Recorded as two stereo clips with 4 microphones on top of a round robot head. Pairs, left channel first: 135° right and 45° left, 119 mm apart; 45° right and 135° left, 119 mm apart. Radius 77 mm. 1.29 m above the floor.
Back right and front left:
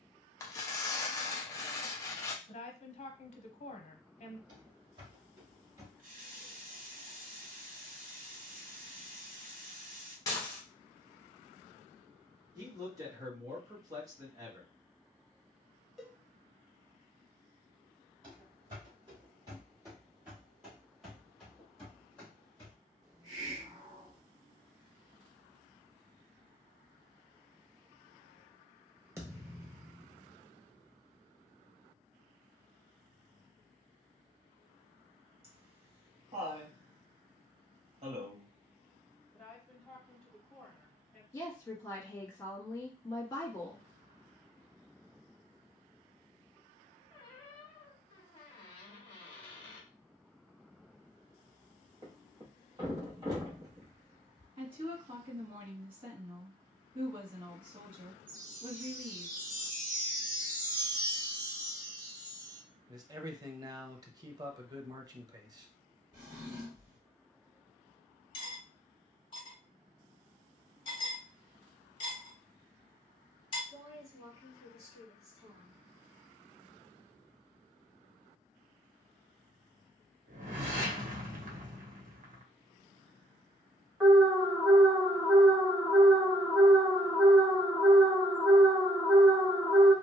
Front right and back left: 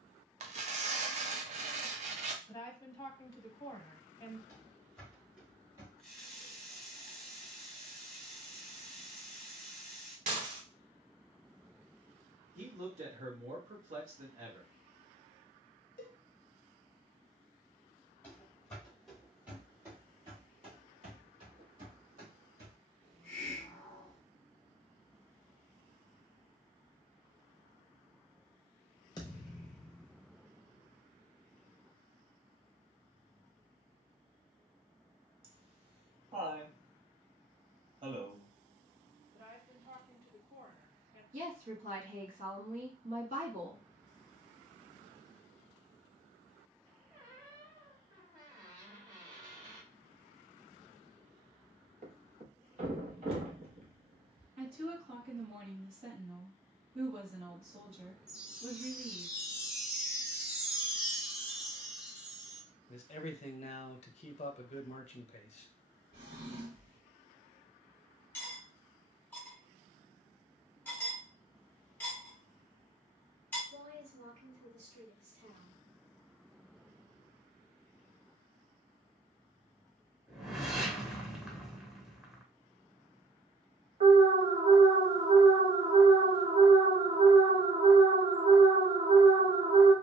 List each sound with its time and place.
0.4 s tearing paper: 160° left, 0.6 m
2.5 s a woman speaking: 105° right, 0.9 m
4.5 s running footsteps: 10° left, 1.5 m; by 5.9 s 105° left, 1.3 m
6.0 s a running tap: 40° left, 1.0 m
10.3 s dishes clattering: 165° left, 1.0 m
12.6 s a man speaking: 110° left, 1.4 m
16.0 s a cowbell: 40° right, 0.6 m
18.2 s running footsteps: 20° left, 1.5 m; by 22.8 s 150° left, 2 m
23.0 s a hiss: 15° left, 0.6 m
29.2 s a thud: 10° right, 0.6 m
35.4 s laughter: 90° left, 1.5 m
39.3 s a woman speaking: 145° left, 1.6 m
41.3 s a woman speaking: 160° left, 1.6 m
47.1 s a squeak: 175° right, 0.9 m
52.0 s a thud: 105° left, 0.8 m
54.6 s a woman speaking: 95° left, 1.6 m
58.3 s a chime: 50° left, 0.9 m
62.9 s a man speaking: 10° right, 0.6 m
66.1 s a drawer: 105° left, 1.8 m
68.3 s cutlery clinking: 115° right, 0.6 m
73.7 s a woman speaking: 110° left, 1.6 m
80.3 s a whoosh: 50° left, 1.0 m
84.0 s an alarm: 130° left, 1.4 m